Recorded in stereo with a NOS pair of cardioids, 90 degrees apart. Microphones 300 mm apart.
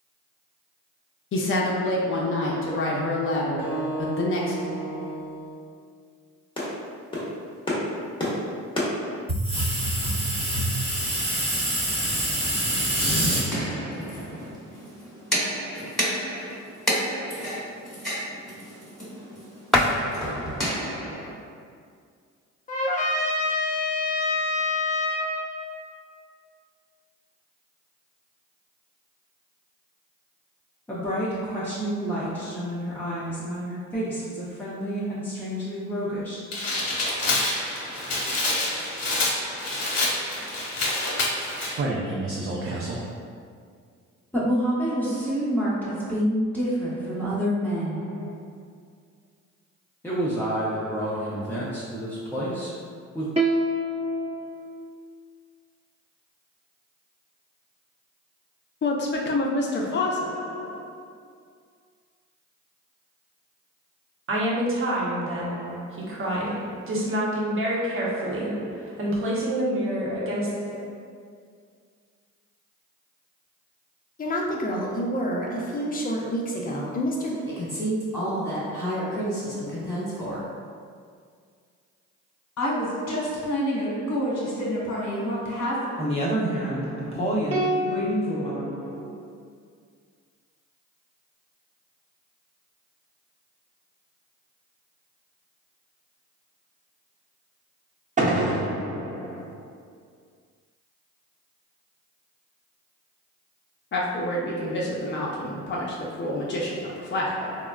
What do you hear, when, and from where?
1.3 s a woman speaking: 45° left, 0.6 m
3.6 s a guitar: 5° right, 1.6 m
6.6 s a clap: 15° left, 1.0 m
9.3 s a hiss: 20° right, 1.1 m
13.5 s chopping: straight ahead, 1.5 m
19.7 s a door slam: straight ahead, 1.3 m
22.7 s a trumpet: 25° left, 0.6 m
30.9 s a woman speaking: 5° left, 0.5 m
36.5 s tearing paper: 55° left, 1.0 m
41.8 s a man speaking: 45° right, 0.6 m
44.3 s a woman speaking: 5° left, 1.0 m
50.0 s a man speaking: 5° left, 0.5 m
53.4 s a piano: 20° right, 0.9 m
58.8 s a woman speaking: 35° left, 0.6 m
64.3 s a woman speaking: 45° right, 0.9 m
74.2 s a woman speaking: 30° left, 0.6 m
77.5 s a woman speaking: straight ahead, 1.5 m
82.6 s a woman speaking: 65° left, 1.2 m
86.0 s a woman speaking: 20° left, 0.9 m
87.5 s a piano: 20° right, 1.0 m
98.2 s a gunshot: 25° right, 1.0 m
103.9 s a woman speaking: 35° left, 0.6 m